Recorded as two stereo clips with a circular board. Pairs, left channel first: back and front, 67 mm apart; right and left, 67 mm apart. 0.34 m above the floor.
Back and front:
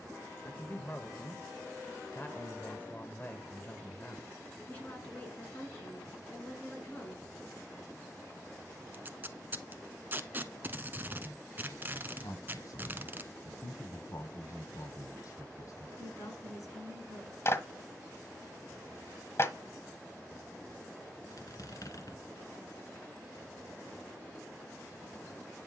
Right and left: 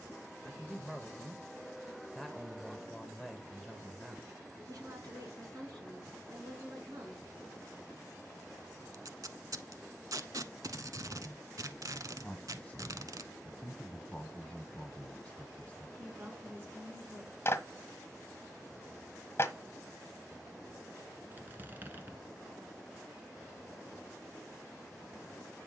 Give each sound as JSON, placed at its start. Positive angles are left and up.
{"t": 0.5, "sound": "a man speaking", "azimuth_deg": 180, "distance_m": 1.0}
{"t": 4.7, "sound": "a woman speaking", "azimuth_deg": 115, "distance_m": 4.5}
{"t": 8.9, "sound": "tape being pulled", "azimuth_deg": 60, "distance_m": 0.6}
{"t": 12.2, "sound": "a man speaking", "azimuth_deg": -165, "distance_m": 1.6}
{"t": 16.0, "sound": "a woman speaking", "azimuth_deg": 145, "distance_m": 3.5}
{"t": 17.4, "sound": "a clap", "azimuth_deg": -135, "distance_m": 1.3}
{"t": 21.3, "sound": "a squeak", "azimuth_deg": 150, "distance_m": 1.3}